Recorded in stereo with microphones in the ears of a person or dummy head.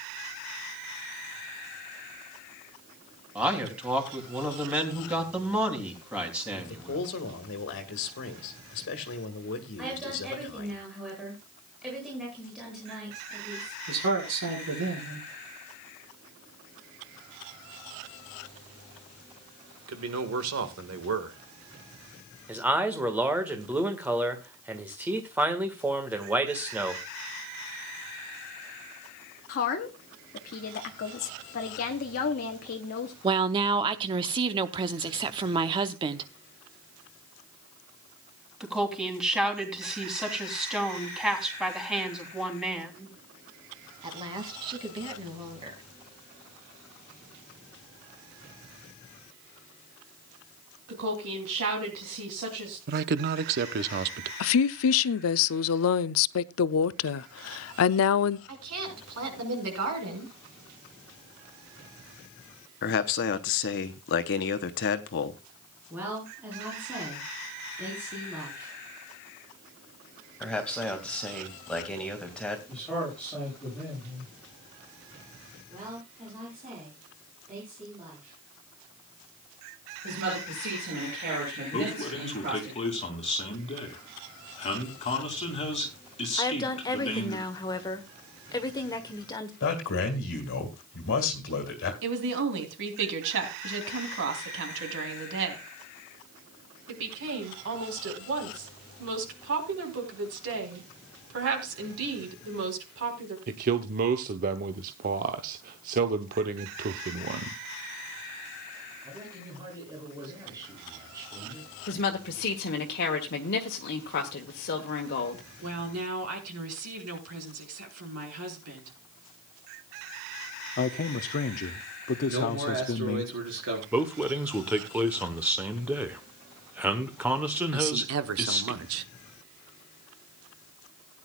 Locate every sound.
3.4 s a man speaking: 5° right (ahead or behind), 3 m
6.6 s a man speaking: 60° left (ahead or behind), 1.6 m
9.8 s a woman speaking: centre (ahead or behind), 8 m
13.9 s a man speaking: 85° right, 5.5 m
19.9 s a man speaking: 75° right (ahead or behind), 1.8 m
22.5 s a man speaking: 10° right (ahead or behind), 1.6 m
29.5 s a woman speaking: 45° left (ahead or behind), 0.9 m
33.2 s a woman speaking: 25° right (ahead or behind), 0.8 m
38.6 s a woman speaking: 5° right (ahead or behind), 3 m
44.0 s a woman speaking: 25° right (ahead or behind), 2.5 m
50.9 s a woman speaking: 75° right (ahead or behind), 3 m
52.9 s a man speaking: 55° right (ahead or behind), 0.9 m
54.4 s a woman speaking: 80° left, 0.5 m
58.5 s a woman speaking: 85° right, 5.5 m
62.8 s a man speaking: 50° left (ahead or behind), 0.9 m
65.9 s a woman speaking: 10° right (ahead or behind), 4.5 m
70.4 s a man speaking: 5° left (ahead or behind), 2 m
72.7 s a man speaking: 5° left (ahead or behind), 8.5 m
75.7 s a woman speaking: 30° right (ahead or behind), 9 m
80.0 s a woman speaking: 50° right (ahead or behind), 7 m
81.7 s a man speaking: 35° left (ahead or behind), 3 m
86.4 s a woman speaking: 20° left (ahead or behind), 1.3 m
89.6 s a man speaking: 60° left (ahead or behind), 2.0 m
92.0 s a woman speaking: 65° right (ahead or behind), 3 m
96.9 s a woman speaking: 70° right (ahead or behind), 4.5 m
103.5 s a man speaking: 45° right (ahead or behind), 0.9 m
109.0 s a man speaking: 15° right (ahead or behind), 7 m
111.9 s a woman speaking: 55° left (ahead or behind), 1.2 m
115.6 s a woman speaking: 85° right, 5 m
120.8 s a man speaking: 50° left (ahead or behind), 0.7 m
122.3 s a man speaking: 70° right (ahead or behind), 4.5 m
123.9 s a man speaking: 5° right (ahead or behind), 1.0 m
127.7 s a man speaking: 75° right (ahead or behind), 1.0 m